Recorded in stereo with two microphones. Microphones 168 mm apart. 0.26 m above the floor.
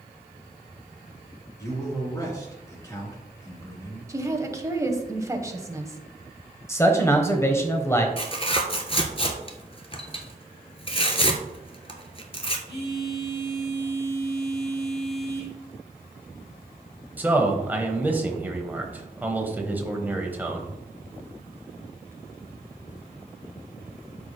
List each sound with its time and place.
1.6 s a man speaking: 20° left (ahead or behind), 3 m
4.1 s a woman speaking: 20° right (ahead or behind), 1.1 m
6.7 s a man speaking: 15° left (ahead or behind), 1.0 m
8.2 s tearing paper: 35° left (ahead or behind), 1.0 m
12.7 s a phone buzzing: 80° left, 3.5 m
17.2 s a man speaking: 10° right (ahead or behind), 1.0 m